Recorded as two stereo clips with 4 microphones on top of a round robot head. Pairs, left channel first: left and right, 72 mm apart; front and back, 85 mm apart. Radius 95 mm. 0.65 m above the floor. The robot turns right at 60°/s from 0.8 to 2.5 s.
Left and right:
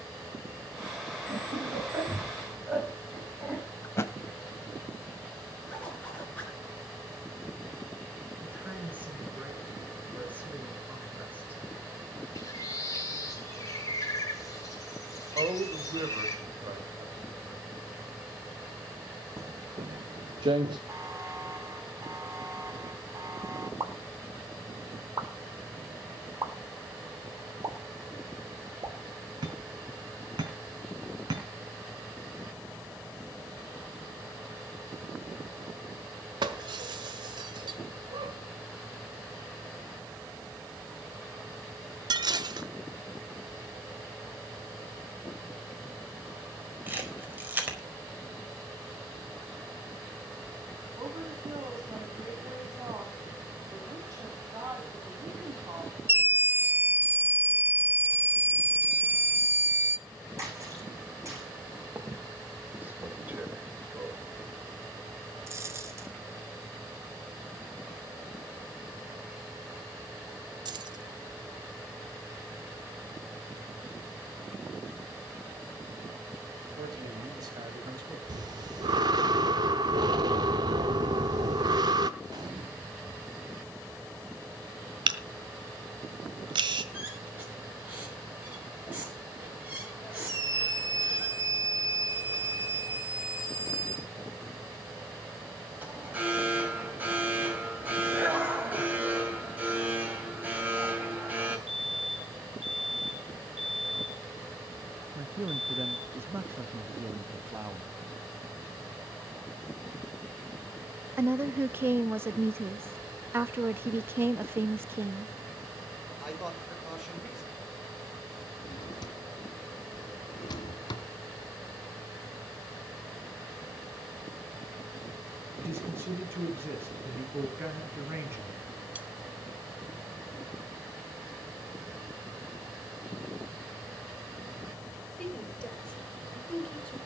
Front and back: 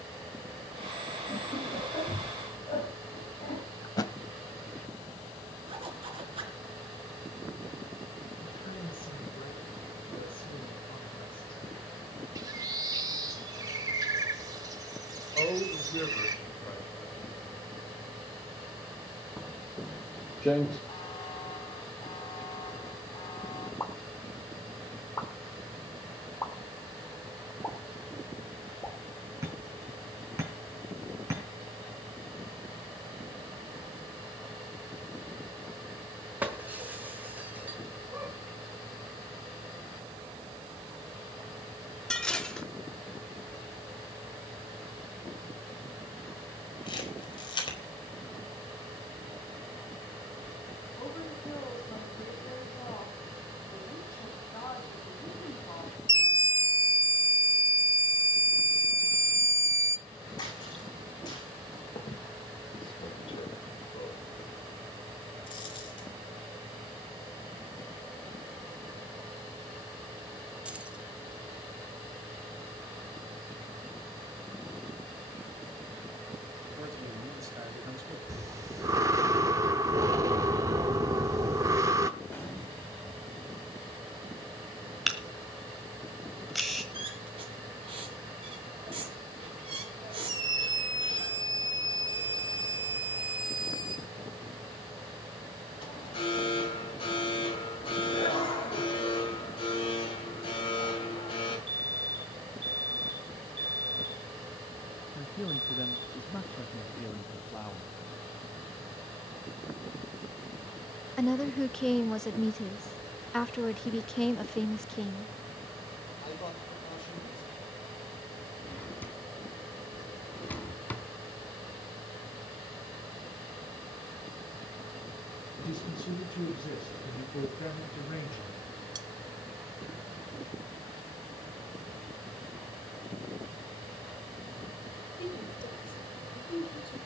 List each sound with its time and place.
1.3 s laughter: 80° right, 8.5 m; by 3.6 s 10° right, 8.5 m
3.8 s a thud: 40° left, 0.7 m
5.7 s a zipper: 160° left, 3 m
8.4 s a woman speaking: 25° right, 8 m
12.3 s a bird: 140° left, 3.5 m
15.3 s a man speaking: 65° right, 3 m
19.4 s footsteps: 90° right, 0.7 m; by 20.8 s 85° right, 1.6 m
20.9 s a buzzer: 40° right, 4 m
23.8 s a pop: 65° right, 2.5 m
29.4 s hammering: 120° right, 4 m
36.4 s breaking glass: 105° right, 1.5 m
42.1 s dishes clattering: 80° right, 1.0 m
46.9 s a camera shutter: 25° right, 4.5 m
51.0 s a woman speaking: 50° right, 6 m
56.1 s a scream: 135° right, 0.7 m
60.4 s a splash: 45° right, 10 m
62.0 s a squeak: 25° right, 1.9 m
65.5 s a dropped coin: 40° right, 1.9 m
70.7 s keys jangling: 100° right, 0.9 m
76.8 s a man speaking: 125° right, 3.5 m
78.3 s breathing: 120° right, 0.9 m
82.2 s a gunshot: 70° right, 3.5 m
85.1 s a camera shutter: 90° right, 1.1 m
86.9 s a squeak: 160° right, 5 m
90.3 s a scream: 140° right, 6 m
95.8 s an alarm: 20° right, 3 m
101.7 s a fire alarm: 170° right, 4 m
105.2 s a man speaking: 60° right, 0.5 m
111.2 s a woman speaking: 75° right, 0.5 m
116.2 s a man speaking: 10° right, 4 m
118.6 s a drawer: 70° left, 1.7 m
125.6 s a man speaking: 35° right, 6 m
128.9 s cutlery clinking: 155° right, 0.5 m
135.2 s a woman speaking: 15° left, 3.5 m